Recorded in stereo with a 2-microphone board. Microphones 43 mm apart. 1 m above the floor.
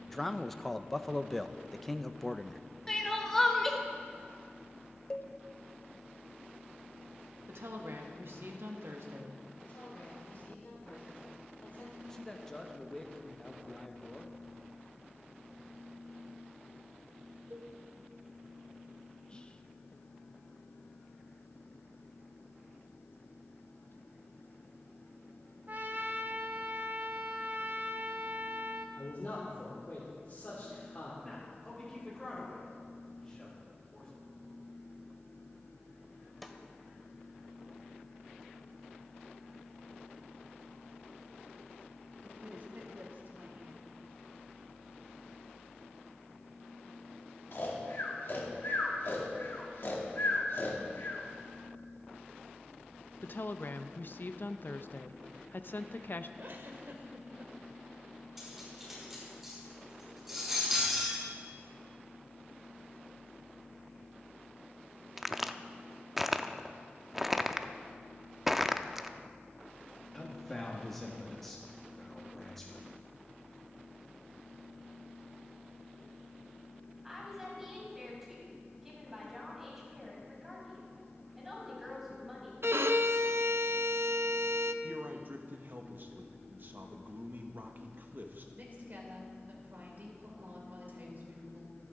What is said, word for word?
Drama was called Buffalo Bill, the King of Boredom. They don't love me! The telegram received on Thursday. The telegram received on Thursday. You see that judge in the wig coming out of the iron door? I was not before acquainted with such con. Now, help me keep the crowd away. Shove it, force it. The telegram received on Thursday had sent the cash. Confound his impotence, Colonel Bransford. I was at the infare too, given by John H. Parrott for guardian, and only girls with money. Here I drifted helplessly and saw the gloomy rocky cliffs. Next together, at Friday, what marked by the townspeople.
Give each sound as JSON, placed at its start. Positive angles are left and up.
{"t": 0.1, "sound": "a man speaking", "side_deg": 5, "distance_m": 0.6}
{"t": 2.9, "sound": "crying", "side_deg": 10, "distance_m": 1.4}
{"t": 5.1, "sound": "a cowbell", "side_deg": 20, "distance_m": 0.6}
{"t": 7.5, "sound": "a woman speaking", "side_deg": -75, "distance_m": 1.5}
{"t": 9.6, "sound": "a woman speaking", "side_deg": 40, "distance_m": 4.5}
{"t": 12.1, "sound": "a man speaking", "side_deg": 15, "distance_m": 1.3}
{"t": 17.5, "sound": "a cowbell", "side_deg": -70, "distance_m": 1.6}
{"t": 19.3, "sound": "whispering", "side_deg": 20, "distance_m": 0.6}
{"t": 25.7, "sound": "a trumpet", "side_deg": -45, "distance_m": 1.0}
{"t": 29.0, "sound": "a man speaking", "side_deg": 50, "distance_m": 2.5}
{"t": 31.2, "sound": "a man speaking", "side_deg": 15, "distance_m": 4.5}
{"t": 36.4, "sound": "a snare drum", "side_deg": 0, "distance_m": 1.1}
{"t": 42.2, "sound": "a woman speaking", "side_deg": -50, "distance_m": 2.5}
{"t": 47.5, "sound": "snoring", "side_deg": 65, "distance_m": 2.5}
{"t": 53.2, "sound": "a woman speaking", "side_deg": 55, "distance_m": 0.6}
{"t": 56.4, "sound": "a giggle", "side_deg": -65, "distance_m": 1.5}
{"t": 58.4, "sound": "cutlery clinking", "side_deg": -5, "distance_m": 6.0}
{"t": 65.2, "sound": "a crack", "side_deg": -5, "distance_m": 0.5}
{"t": 70.1, "sound": "a man speaking", "side_deg": 10, "distance_m": 1.5}
{"t": 77.0, "sound": "a woman speaking", "side_deg": -10, "distance_m": 6.0}
{"t": 82.6, "sound": "a violin", "side_deg": -80, "distance_m": 0.5}
{"t": 84.8, "sound": "a man speaking", "side_deg": -50, "distance_m": 1.3}
{"t": 88.5, "sound": "a woman speaking", "side_deg": -45, "distance_m": 3.5}